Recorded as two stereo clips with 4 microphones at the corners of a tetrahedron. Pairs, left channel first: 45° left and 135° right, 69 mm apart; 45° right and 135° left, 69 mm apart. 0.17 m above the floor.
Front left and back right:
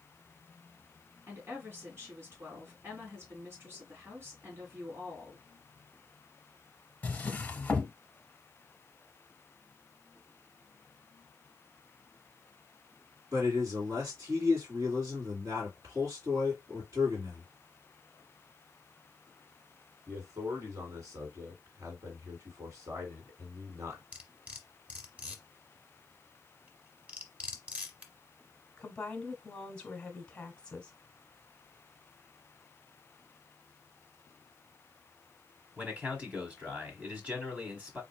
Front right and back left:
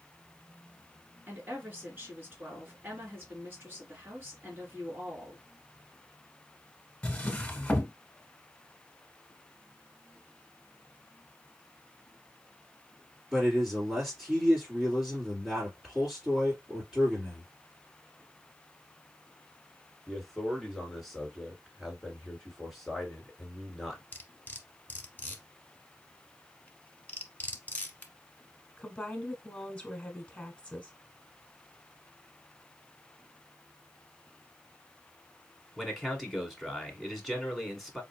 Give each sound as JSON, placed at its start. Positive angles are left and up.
{"t": 1.3, "sound": "a woman speaking", "azimuth_deg": -175, "distance_m": 2.5}
{"t": 7.0, "sound": "a drawer", "azimuth_deg": 5, "distance_m": 0.9}
{"t": 13.3, "sound": "a man speaking", "azimuth_deg": -155, "distance_m": 2.5}
{"t": 20.1, "sound": "a man speaking", "azimuth_deg": -135, "distance_m": 2.0}
{"t": 24.1, "sound": "cutlery clinking", "azimuth_deg": -80, "distance_m": 0.9}
{"t": 28.8, "sound": "a woman speaking", "azimuth_deg": -5, "distance_m": 1.1}
{"t": 35.8, "sound": "a man speaking", "azimuth_deg": -130, "distance_m": 1.4}